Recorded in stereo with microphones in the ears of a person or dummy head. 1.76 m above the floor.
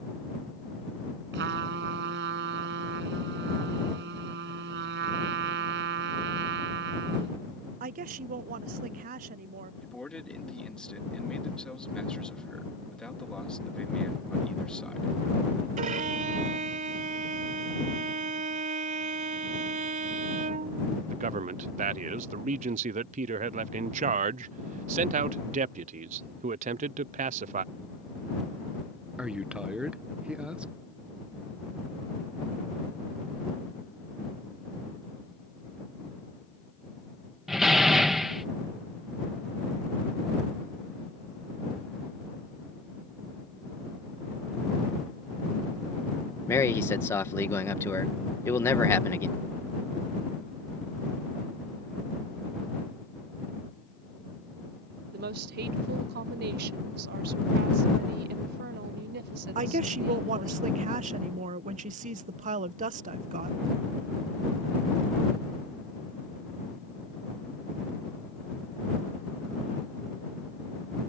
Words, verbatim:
I guess she won't want to sling hash anymore. They boarded in the instant and made themselves masters of her, without the loss of a man on either side. The government, that is, the regency that Peter had left in charge, sent out deputies who attempted to pacify. "Are you tired?" he asked. "Mary," he said softly, going up to her, "it will never happen again." The most hateful combinations are surpassed by the infernal munificence. I guess she won't want to sling hash anymore when she sees the pile of dust I've got.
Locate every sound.
1.3 s a trumpet: 65° right (ahead or behind)
7.8 s a woman speaking: 45° right (ahead or behind)
9.8 s a man speaking: 5° left (ahead or behind)
15.8 s a violin: 45° right (ahead or behind)
21.1 s a man speaking: 45° right (ahead or behind)
29.2 s a man speaking: 5° right (ahead or behind)
37.5 s a door slam: 5° right (ahead or behind)
46.5 s a man speaking: 20° left (ahead or behind)
55.1 s a woman speaking: 55° right (ahead or behind)
59.5 s a woman speaking: 45° right (ahead or behind)